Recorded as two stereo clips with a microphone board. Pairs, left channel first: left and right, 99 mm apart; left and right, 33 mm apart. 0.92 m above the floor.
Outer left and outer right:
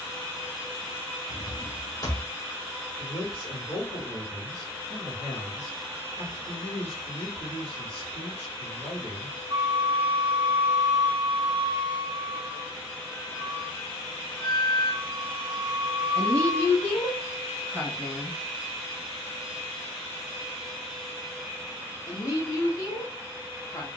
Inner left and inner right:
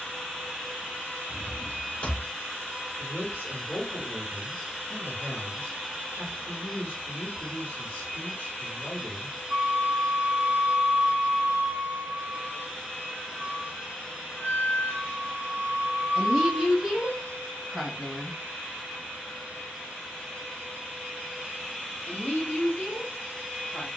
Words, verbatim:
Lips and vocal organs, and the hands, have to be used to reproduce in speech and writing. And leave you here? Cried Nan. And leave you here?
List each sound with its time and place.
1.3 s a drawer: 40° left (ahead or behind), 0.8 m
3.0 s a man speaking: 60° left (ahead or behind), 2 m
9.5 s a flute: 55° right (ahead or behind), 0.7 m
16.1 s a woman speaking: centre (ahead or behind), 1.3 m
22.1 s a woman speaking: 35° left (ahead or behind), 1.4 m